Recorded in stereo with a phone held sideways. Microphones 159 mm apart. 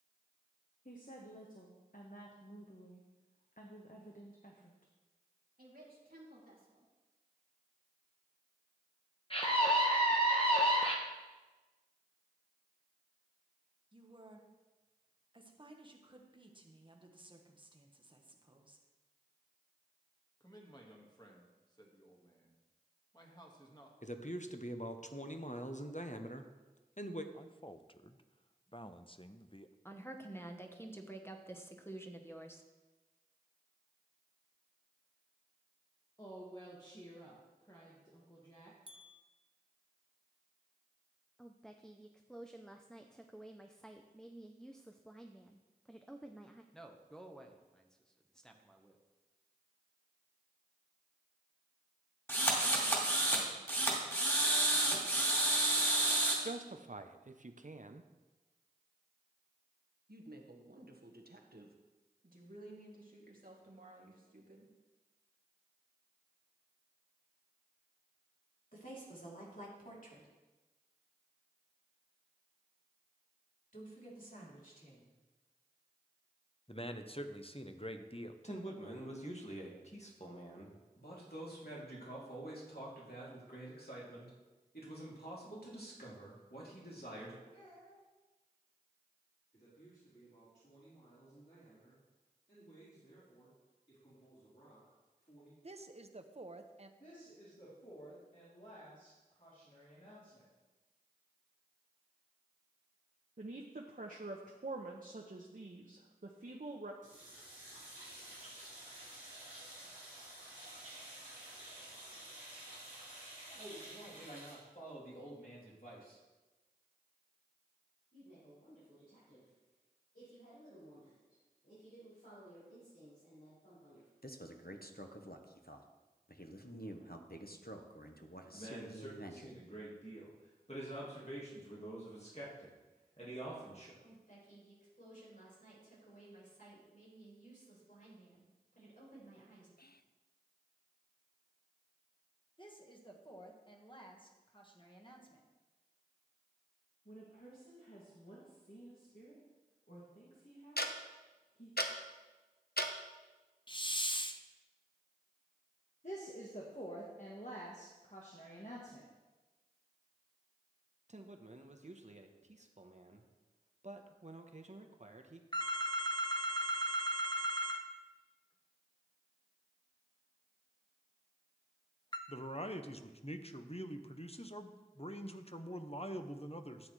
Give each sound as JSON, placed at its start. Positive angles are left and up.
{"t": 0.8, "sound": "a woman speaking", "side_deg": 60, "distance_m": 1.0}
{"t": 5.6, "sound": "a woman speaking", "side_deg": -70, "distance_m": 2.5}
{"t": 9.3, "sound": "a scream", "side_deg": 35, "distance_m": 0.9}
{"t": 13.9, "sound": "a woman speaking", "side_deg": -30, "distance_m": 1.3}
{"t": 20.4, "sound": "a man speaking", "side_deg": 25, "distance_m": 1.7}
{"t": 24.0, "sound": "a man speaking", "side_deg": 50, "distance_m": 0.7}
{"t": 27.3, "sound": "a man speaking", "side_deg": 35, "distance_m": 0.5}
{"t": 29.9, "sound": "a woman speaking", "side_deg": 15, "distance_m": 1.0}
{"t": 36.2, "sound": "a woman speaking", "side_deg": 25, "distance_m": 1.6}
{"t": 38.9, "sound": "a bell", "side_deg": 35, "distance_m": 0.8}
{"t": 41.4, "sound": "a woman speaking", "side_deg": 5, "distance_m": 0.5}
{"t": 46.7, "sound": "a man speaking", "side_deg": 5, "distance_m": 1.1}
{"t": 52.3, "sound": "a drill", "side_deg": 15, "distance_m": 2.5}
{"t": 56.5, "sound": "a man speaking", "side_deg": -55, "distance_m": 0.6}
{"t": 60.1, "sound": "a woman speaking", "side_deg": -75, "distance_m": 1.3}
{"t": 62.2, "sound": "a woman speaking", "side_deg": -65, "distance_m": 2.5}
{"t": 68.7, "sound": "a woman speaking", "side_deg": 60, "distance_m": 3.0}
{"t": 73.7, "sound": "a woman speaking", "side_deg": 60, "distance_m": 3.0}
{"t": 76.7, "sound": "a man speaking", "side_deg": 35, "distance_m": 0.7}
{"t": 78.4, "sound": "a man speaking", "side_deg": 45, "distance_m": 1.9}
{"t": 81.0, "sound": "a man speaking", "side_deg": 80, "distance_m": 2.5}
{"t": 87.5, "sound": "a child speaking", "side_deg": 45, "distance_m": 3.5}
{"t": 89.5, "sound": "a man speaking", "side_deg": 60, "distance_m": 4.5}
{"t": 95.6, "sound": "a woman speaking", "side_deg": -40, "distance_m": 0.7}
{"t": 97.0, "sound": "a woman speaking", "side_deg": 55, "distance_m": 3.0}
{"t": 103.4, "sound": "a woman speaking", "side_deg": -60, "distance_m": 0.8}
{"t": 107.0, "sound": "a running tap", "side_deg": 55, "distance_m": 5.0}
{"t": 113.5, "sound": "a man speaking", "side_deg": 60, "distance_m": 3.0}
{"t": 118.1, "sound": "a woman speaking", "side_deg": 85, "distance_m": 5.5}
{"t": 124.2, "sound": "a man speaking", "side_deg": 75, "distance_m": 1.0}
{"t": 128.5, "sound": "a man speaking", "side_deg": 45, "distance_m": 1.8}
{"t": 134.0, "sound": "a woman speaking", "side_deg": 60, "distance_m": 5.0}
{"t": 139.8, "sound": "whispering", "side_deg": 75, "distance_m": 0.5}
{"t": 142.6, "sound": "a woman speaking", "side_deg": 30, "distance_m": 1.5}
{"t": 147.1, "sound": "a woman speaking", "side_deg": 70, "distance_m": 2.0}
{"t": 150.8, "sound": "ticking", "side_deg": 80, "distance_m": 0.8}
{"t": 153.7, "sound": "a hiss", "side_deg": 30, "distance_m": 0.5}
{"t": 156.0, "sound": "a woman speaking", "side_deg": 50, "distance_m": 1.2}
{"t": 161.1, "sound": "a man speaking", "side_deg": -45, "distance_m": 0.9}
{"t": 165.5, "sound": "a phone ringing", "side_deg": 30, "distance_m": 0.7}
{"t": 172.3, "sound": "a man speaking", "side_deg": 40, "distance_m": 0.7}